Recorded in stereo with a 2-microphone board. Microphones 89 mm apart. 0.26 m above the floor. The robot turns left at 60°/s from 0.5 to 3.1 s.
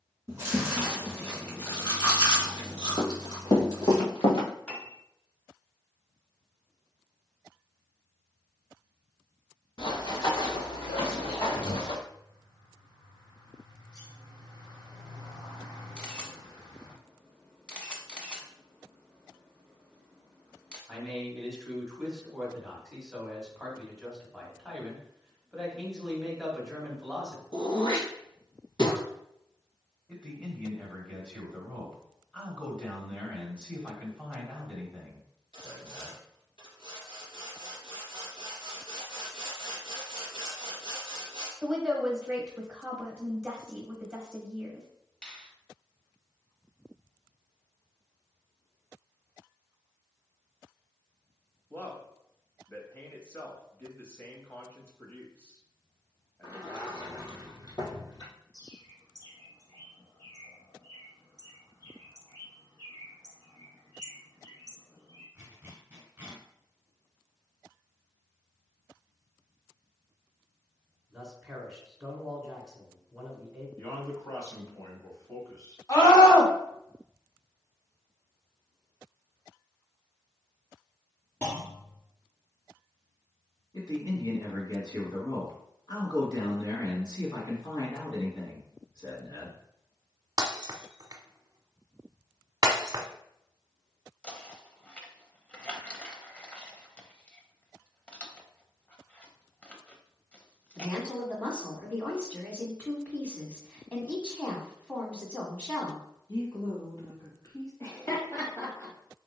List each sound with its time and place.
0.3 s chewing: 30° right (ahead or behind), 2.5 m; by 4.0 s 50° left (ahead or behind), 2.5 m
3.0 s running footsteps: 45° left (ahead or behind), 1.7 m; by 4.5 s 85° left, 1.7 m
4.7 s a piano: 15° left (ahead or behind), 1.3 m
9.8 s running footsteps: 60° left (ahead or behind), 2 m
12.1 s a bird: 55° left (ahead or behind), 2 m
16.0 s a camera shutter: 15° left (ahead or behind), 1.1 m
20.9 s a man speaking: 10° left (ahead or behind), 1.9 m
27.5 s throat clearing: 60° left (ahead or behind), 1.2 m
30.1 s a man speaking: 15° left (ahead or behind), 1.5 m
35.5 s sawing: 75° left (ahead or behind), 2 m
41.6 s a woman speaking: 10° right (ahead or behind), 1.4 m
45.2 s a finger snap: 10° left (ahead or behind), 0.9 m
51.7 s a man speaking: 30° left (ahead or behind), 1.1 m
56.4 s a sliding door: 55° left (ahead or behind), 1.8 m
58.5 s a bird: 45° left (ahead or behind), 1.2 m
65.3 s a zipper: 20° right (ahead or behind), 1.7 m
71.1 s a man speaking: 5° left (ahead or behind), 1.5 m
73.8 s a man speaking: 40° left (ahead or behind), 1.5 m
75.9 s a scream: 45° left (ahead or behind), 1.8 m
81.4 s a clunk: 20° left (ahead or behind), 1.3 m
83.7 s a man speaking: 55° left (ahead or behind), 2.5 m
90.4 s breaking glass: 45° right (ahead or behind), 1.0 m
94.2 s knocking: 15° left (ahead or behind), 0.6 m
100.8 s a woman speaking: 15° left (ahead or behind), 1.4 m
106.3 s a woman speaking: 50° left (ahead or behind), 1.4 m
107.8 s laughter: 30° left (ahead or behind), 1.5 m